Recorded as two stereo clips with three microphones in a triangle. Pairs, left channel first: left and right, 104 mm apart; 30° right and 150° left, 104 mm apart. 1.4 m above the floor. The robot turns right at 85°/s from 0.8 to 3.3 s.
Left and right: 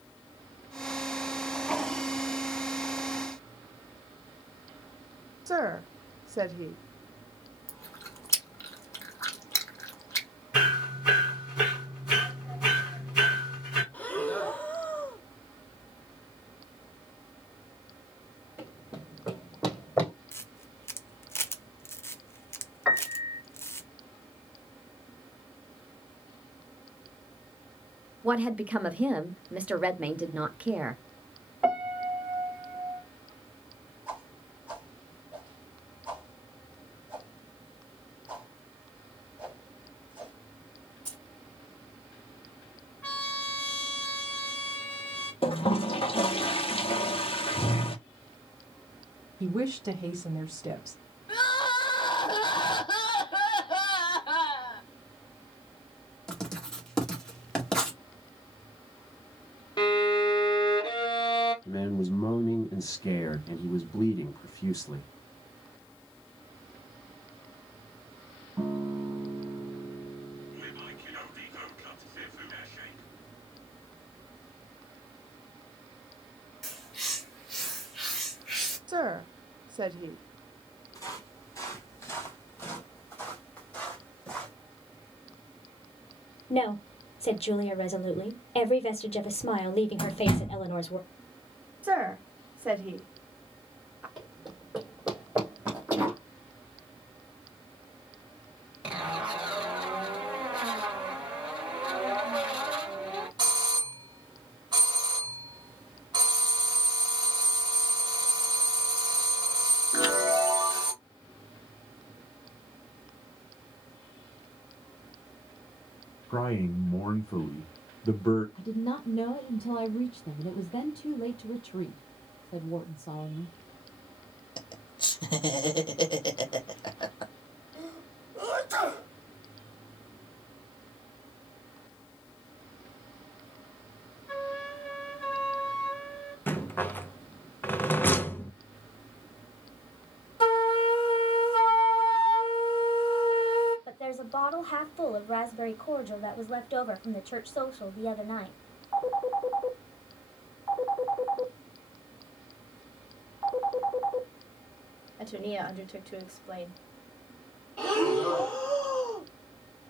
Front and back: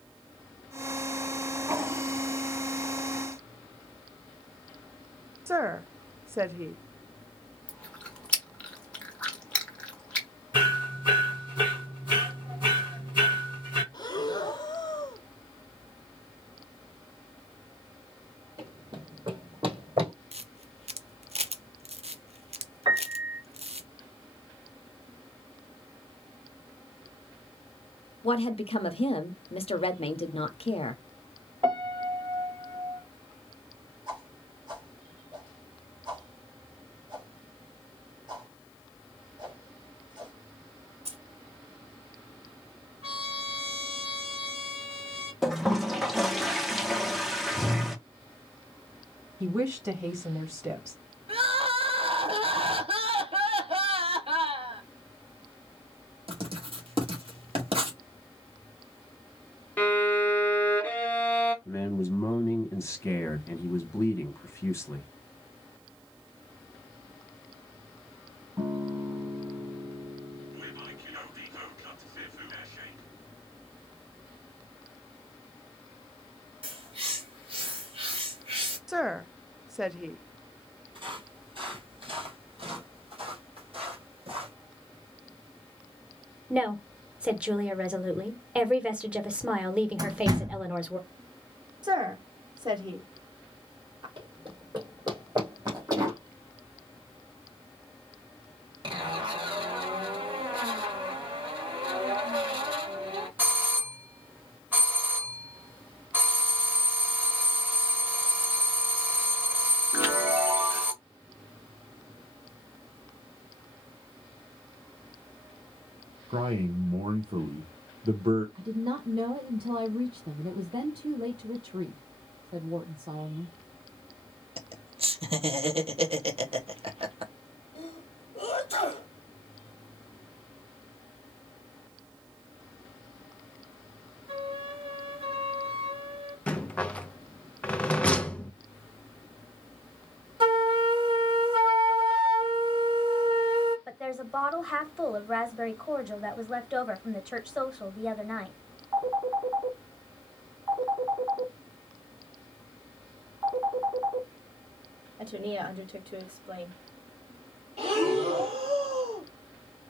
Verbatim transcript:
"Sir," said he, what had become of him, Mister Redmayne did not care. He wished to hasten their steps. The man was moaning and scared, and he was bleeding profusely. "Sir," said he, "No," said Julia resolutely, every vestige of a smile leaving her face at Eleanor's work. "Sir," said he, crying mournfully. The bird... "I did not know it until I reached them, and it was then too late to retreat," said Wharton solemnly. "There's a bottle half full of raspberry cordial that was left over from the church social the other night." Antonia undertook to explain.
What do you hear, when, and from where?
5.5 s a woman speaking: 145° right, 0.5 m
7.7 s chewing: 45° left, 1.3 m
10.5 s hammering: 170° right, 3 m
13.9 s breathing: 15° left, 0.6 m
18.6 s running footsteps: 160° right, 3.5 m; by 20.1 s 165° left, 3.5 m
20.3 s a camera shutter: 155° left, 0.6 m
22.9 s a piano: 175° right, 2 m
28.2 s a woman speaking: 15° right, 0.9 m
31.6 s a piano: 175° right, 1.9 m
34.1 s a whoosh: 165° right, 2 m
41.0 s keys jangling: 165° left, 3 m
43.0 s a trumpet: 160° left, 1.7 m
45.4 s a toilet flushing: 60° left, 0.9 m
49.4 s a woman speaking: 150° right, 1.7 m
51.3 s crying: 130° left, 0.6 m
56.3 s writing: 170° left, 1.9 m
59.8 s a violin: 45° left, 0.9 m
61.6 s a man speaking: 30° left, 1.1 m
68.6 s a guitar: 160° right, 3 m
70.5 s whispering: 155° right, 3 m
76.6 s a bird: 175° left, 2 m
78.9 s a woman speaking: 125° right, 0.5 m
81.0 s footsteps: 135° left, 2 m; by 84.5 s 170° left, 3.5 m
86.5 s a woman speaking: 70° left, 1.4 m
90.0 s a door slam: 105° left, 0.9 m
91.8 s a woman speaking: 165° right, 1.7 m
94.2 s running footsteps: straight behind, 3.5 m; by 96.2 s 160° right, 3 m
98.8 s a zipper: 170° right, 2.5 m
103.4 s a doorbell: 135° right, 1.1 m
109.9 s a chime: 145° right, 1.8 m
116.3 s a man speaking: 140° left, 0.9 m
118.5 s a woman speaking: 120° left, 0.8 m
124.6 s laughter: 130° left, 1.0 m
127.8 s a sneeze: 30° right, 1.1 m
134.3 s a flute: 170° left, 1.9 m
136.5 s a rattle: 35° left, 0.5 m
140.4 s a flute: 120° left, 1.0 m
143.9 s a woman speaking: 65° left, 1.5 m
148.9 s a phone ringing: 155° right, 2.5 m
155.2 s a woman speaking: 175° right, 2.5 m
157.8 s breathing: 165° left, 3 m